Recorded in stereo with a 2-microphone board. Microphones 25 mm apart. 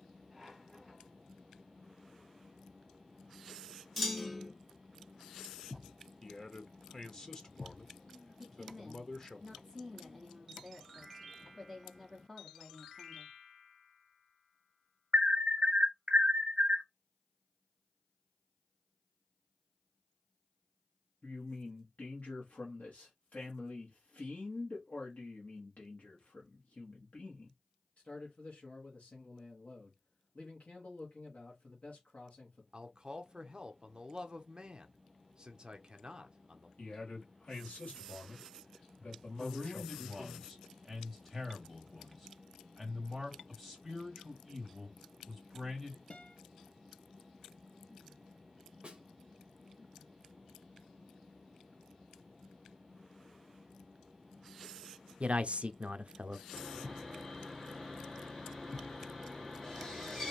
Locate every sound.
0.3 s a squeak: centre (ahead or behind), 1.4 m
4.0 s a clunk: 5° left (ahead or behind), 0.8 m
6.2 s a man speaking: 35° left (ahead or behind), 0.9 m
8.4 s a woman speaking: 5° right (ahead or behind), 1.5 m
15.1 s an alarm: 60° right (ahead or behind), 0.6 m
21.2 s a man speaking: 75° left (ahead or behind), 1.3 m
28.0 s a man speaking: 75° left (ahead or behind), 1.2 m
32.7 s a man speaking: 35° right (ahead or behind), 0.8 m
36.8 s a man speaking: 75° left (ahead or behind), 1.6 m
39.4 s a man speaking: 5° left (ahead or behind), 2 m
46.1 s a guitar: 50° left (ahead or behind), 0.7 m
48.8 s a snare drum: 50° right (ahead or behind), 1.1 m
55.2 s a man speaking: 55° right (ahead or behind), 0.5 m
56.5 s sawing: 5° left (ahead or behind), 1.8 m